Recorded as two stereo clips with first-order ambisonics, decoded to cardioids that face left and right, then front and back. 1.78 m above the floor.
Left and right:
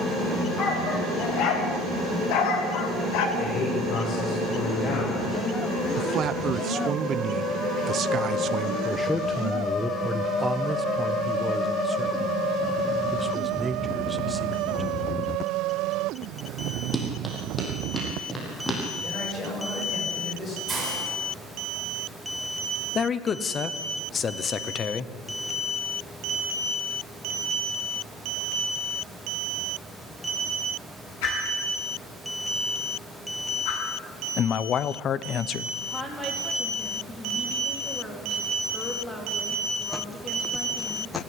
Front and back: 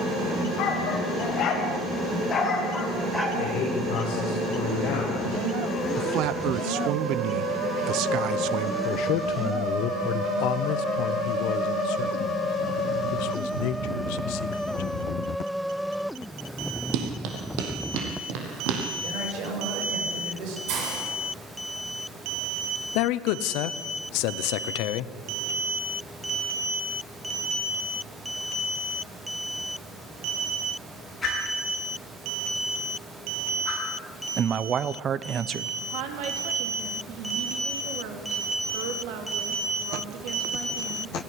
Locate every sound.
0.6 s a dog barking: 45° left, 4.5 m; by 3.3 s 95° left, 3 m
3.4 s a man speaking: 40° left, 5.5 m
6.0 s a man speaking: 145° right, 0.9 m
8.8 s a man speaking: 10° left, 0.7 m
10.4 s a man speaking: 10° right, 1.0 m
16.9 s running footsteps: straight behind, 4 m; by 18.8 s 170° left, 5 m
19.0 s a man speaking: 155° left, 8 m
20.7 s a hiss: straight behind, 10 m
22.9 s a man speaking: 25° left, 1.0 m
31.2 s a whoosh: 80° left, 9.5 m
34.4 s a man speaking: 130° left, 0.6 m
35.8 s a woman speaking: 175° left, 3.5 m